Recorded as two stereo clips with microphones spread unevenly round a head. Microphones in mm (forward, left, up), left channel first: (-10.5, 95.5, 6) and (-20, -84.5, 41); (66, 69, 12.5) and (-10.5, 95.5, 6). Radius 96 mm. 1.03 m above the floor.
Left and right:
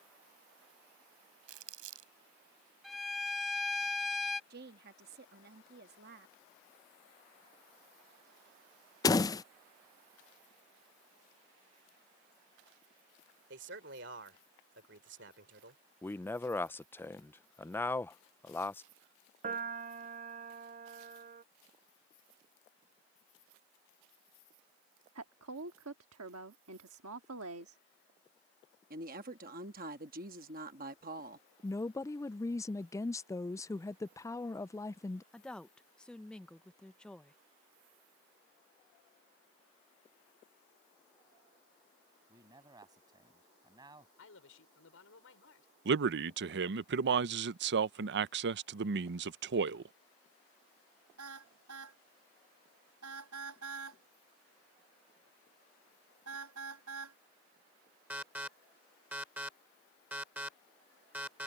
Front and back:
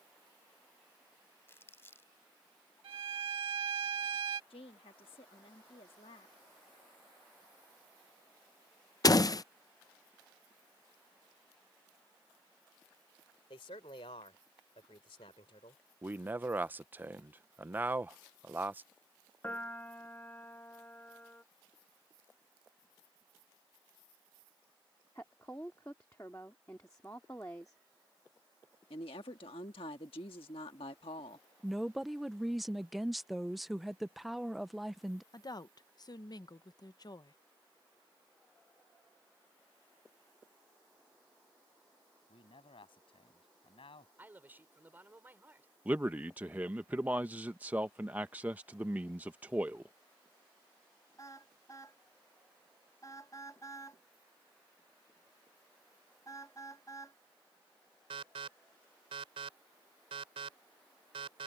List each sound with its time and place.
1.5 s crumpling: 95° right
2.8 s a violin: 175° left
4.5 s a woman speaking: 50° right
9.0 s a door slam: 25° left
13.5 s a man speaking: 60° right
16.0 s a man speaking: 130° left
19.4 s a piano: 80° right
25.1 s a woman speaking: 95° right
28.9 s a woman speaking: 45° right
31.6 s a woman speaking: 80° left
35.3 s a woman speaking: 10° left
42.3 s a man speaking: 25° right
44.2 s a man speaking: 95° left
45.9 s a man speaking: 125° right
51.2 s a car horn: 95° right
58.1 s an alarm: 175° right